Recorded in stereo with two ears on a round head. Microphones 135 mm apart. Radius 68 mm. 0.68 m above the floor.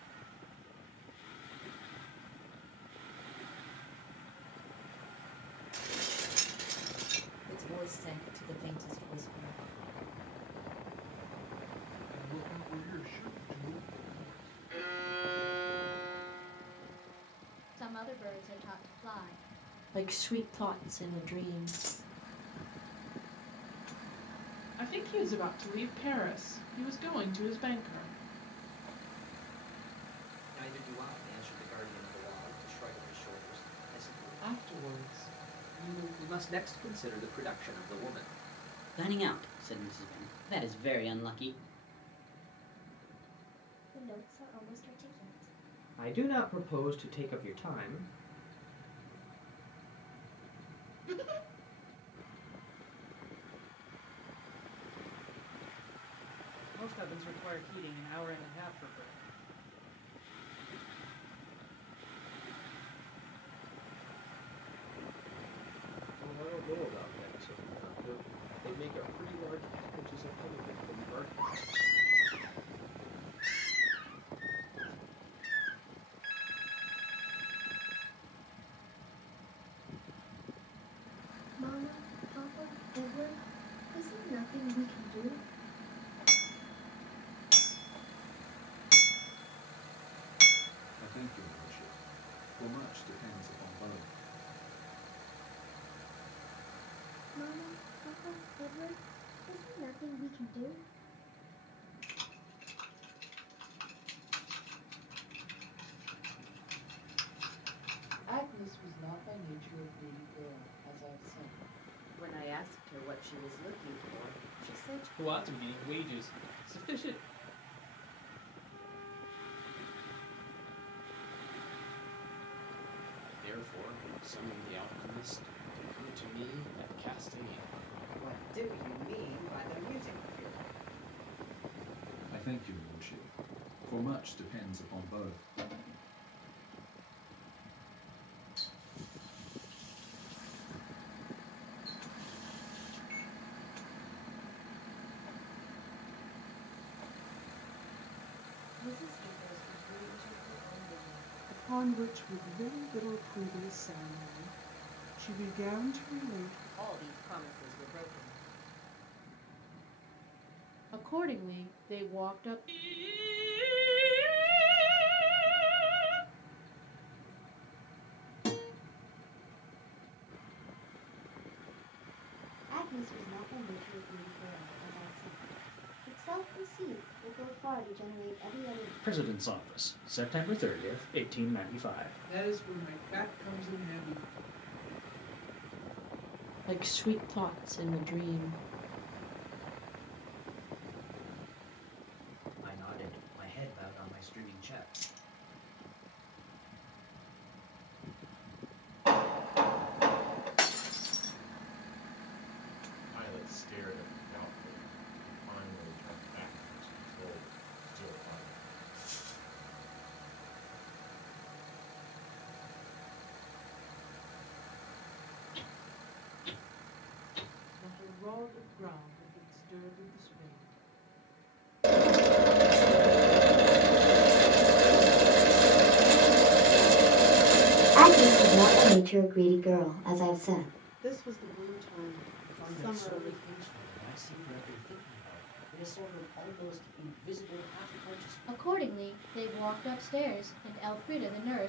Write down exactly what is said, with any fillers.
Its voice sank to the faintest whisper. I'm looking for your ship, Jewel. Some other birds are taught to fly. Like sweet thoughts in a dream. I think he is about to leave Paris. He was going to his banker. Neither do I, answered the guardian of the law with a shrug of his shoulders. I suppose afterwards. You, we must next consider the production of the woman. Dining out, said Missus Bennet. That is very unlucky. The notes are almost articulate. I do not propose to take up your time. Most ovens require heating an hour and a half for birth. Oh, I don't know about that, said the doctor. They make up pretty large packages of pemmican for the art. Mama, Papa, Edward, is there nothing we can do? I thank your lordship, for much depends upon both. Mama, Papa, Edward, is there nothing we can do? Agnes was not by nature a greedy girl, as I have said. When I asked her what she was looking for, she said... Who ought to be getting wages sufficient... I therefore summoned the alchemist to come to me at Castellane. What do you mean by the music cure? I thank your lordship, for much depends upon both. Missus Ethos withdrew into her own room, upon which, with very little previous ceremony, she began to relate. All these promises were broken. Accordingly, they walked up. Agnes was not by nature a greedy girl, as I have said. But self-conceit will go far to generate every other... President's Office, September thirtieth, eighteen ninety-five. That is where my fat comes in handy. Like sweet thoughts in a dream. I nodded, my head bowed on my streaming chest. Pilot stared at him doubtfully, and finally turned back to his control room, still pondering. Not a rod of ground had been stirred with the spade. Agnes was not by nature a greedy girl, as I have said. This was the bloom time. You find out so many things from me that I seem to have been thinking about in a sort of almost invisible half-conscious... Accordingly, they walked upstairs, and Elfrida, the nurse,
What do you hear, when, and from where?
5.7 s dishes clattering: 60° right (ahead or behind), 0.5 m
7.5 s a woman speaking: 15° left (ahead or behind), 0.7 m
12.1 s a man speaking: 35° left (ahead or behind), 1.8 m
14.7 s a violin: 25° right (ahead or behind), 1.1 m
17.8 s a woman speaking: 5° left (ahead or behind), 0.6 m
19.9 s a woman speaking: 20° left (ahead or behind), 0.8 m
21.7 s a dropped coin: 60° left (ahead or behind), 1.0 m
24.8 s a woman speaking: 35° left (ahead or behind), 0.7 m
30.5 s a man speaking: 5° left (ahead or behind), 1.2 m
34.4 s a woman speaking: 30° right (ahead or behind), 0.8 m
36.2 s a man speaking: 5° right (ahead or behind), 0.6 m
39.0 s a man speaking: 40° left (ahead or behind), 0.6 m
43.9 s a woman speaking: 45° left (ahead or behind), 1.8 m
46.0 s a man speaking: 40° left (ahead or behind), 0.6 m
51.1 s a giggle: 45° right (ahead or behind), 0.5 m
56.8 s a man speaking: 20° left (ahead or behind), 0.5 m
66.2 s a man speaking: 40° left (ahead or behind), 0.7 m
71.4 s a baby crying: 75° left (ahead or behind), 1.2 m
76.2 s a phone ringing: 60° right (ahead or behind), 0.7 m
81.6 s a woman speaking: 15° right (ahead or behind), 1.0 m
86.3 s hammering: 40° left (ahead or behind), 1.0 m
91.0 s a man speaking: 55° left (ahead or behind), 0.9 m
97.3 s a woman speaking: 20° left (ahead or behind), 0.6 m
102.0 s keys jangling: 50° left (ahead or behind), 1.7 m
108.3 s a woman speaking: 40° left (ahead or behind), 1.2 m
112.2 s a woman speaking: 20° left (ahead or behind), 0.7 m
115.2 s a man speaking: 25° left (ahead or behind), 0.7 m
118.7 s a violin: 35° left (ahead or behind), 1.3 m
123.2 s a man speaking: 25° right (ahead or behind), 0.5 m
128.2 s a man speaking: 50° left (ahead or behind), 1.7 m
132.3 s a man speaking: 60° left (ahead or behind), 0.9 m
135.6 s a cupboard door: 30° left (ahead or behind), 1.1 m
138.6 s a running tap: 70° left (ahead or behind), 1.3 m
143.1 s a microwave: 10° right (ahead or behind), 1.0 m
148.8 s a woman speaking: 35° left (ahead or behind), 1.1 m
151.5 s a woman speaking: 20° right (ahead or behind), 0.6 m
156.8 s a woman speaking: 10° right (ahead or behind), 0.6 m
160.9 s a woman speaking: 15° right (ahead or behind), 0.5 m
162.7 s singing: 60° right (ahead or behind), 0.7 m
168.4 s a guitar: 35° left (ahead or behind), 1.0 m
172.7 s a woman speaking: 30° right (ahead or behind), 1.0 m
179.0 s a man speaking: 30° left (ahead or behind), 0.6 m
182.3 s a woman speaking: 55° left (ahead or behind), 1.4 m
186.7 s a woman speaking: 30° left (ahead or behind), 0.5 m
192.6 s a man speaking: 50° left (ahead or behind), 1.4 m
194.9 s a dropped coin: 35° left (ahead or behind), 0.6 m
199.1 s hammering: 40° right (ahead or behind), 0.8 m
200.6 s breaking glass: 30° left (ahead or behind), 0.5 m
203.1 s a man speaking: 45° left (ahead or behind), 1.7 m
208.9 s a dropped coin: 55° left (ahead or behind), 1.6 m
215.5 s a whoosh: 40° left (ahead or behind), 1.5 m
217.8 s a woman speaking: 20° right (ahead or behind), 0.8 m
221.8 s a drill: 60° right (ahead or behind), 0.6 m
227.9 s a woman speaking: 10° right (ahead or behind), 1.1 m
231.0 s a woman speaking: 30° left (ahead or behind), 0.9 m
232.4 s a man speaking: 45° left (ahead or behind), 1.4 m
238.5 s a woman speaking: 30° left (ahead or behind), 0.7 m